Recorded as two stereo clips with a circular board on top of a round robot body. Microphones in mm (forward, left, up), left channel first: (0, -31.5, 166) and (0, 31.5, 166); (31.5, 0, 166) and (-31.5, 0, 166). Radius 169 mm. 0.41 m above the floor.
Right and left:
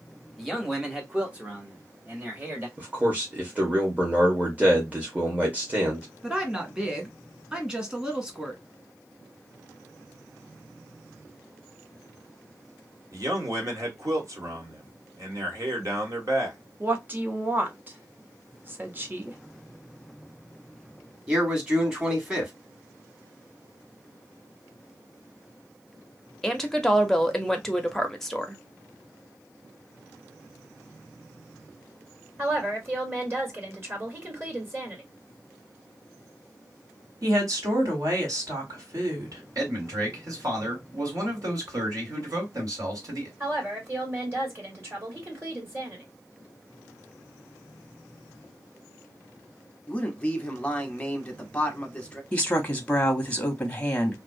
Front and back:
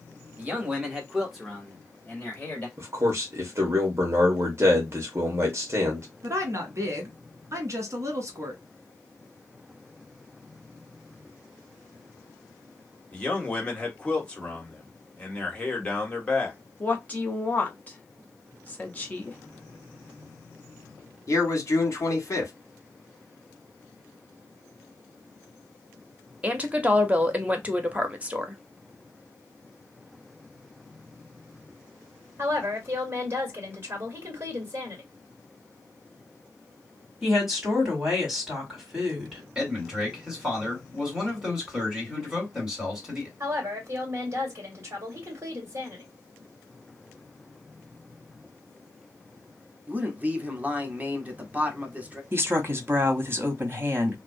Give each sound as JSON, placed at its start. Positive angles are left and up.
{"t": 0.4, "sound": "a man speaking", "azimuth_deg": 175, "distance_m": 1.4}
{"t": 2.8, "sound": "a man speaking", "azimuth_deg": 150, "distance_m": 1.0}
{"t": 6.2, "sound": "a woman speaking", "azimuth_deg": 165, "distance_m": 1.5}
{"t": 13.1, "sound": "a man speaking", "azimuth_deg": 65, "distance_m": 1.3}
{"t": 16.8, "sound": "a woman speaking", "azimuth_deg": 50, "distance_m": 1.1}
{"t": 21.3, "sound": "a man speaking", "azimuth_deg": 25, "distance_m": 1.3}
{"t": 26.4, "sound": "a woman speaking", "azimuth_deg": -165, "distance_m": 0.9}
{"t": 32.4, "sound": "a woman speaking", "azimuth_deg": 130, "distance_m": 1.8}
{"t": 37.2, "sound": "a woman speaking", "azimuth_deg": 100, "distance_m": 2.0}
{"t": 39.5, "sound": "a man speaking", "azimuth_deg": 100, "distance_m": 2.0}
{"t": 43.4, "sound": "a woman speaking", "azimuth_deg": 135, "distance_m": 1.8}
{"t": 49.9, "sound": "a man speaking", "azimuth_deg": -145, "distance_m": 1.1}
{"t": 52.3, "sound": "a woman speaking", "azimuth_deg": -155, "distance_m": 0.9}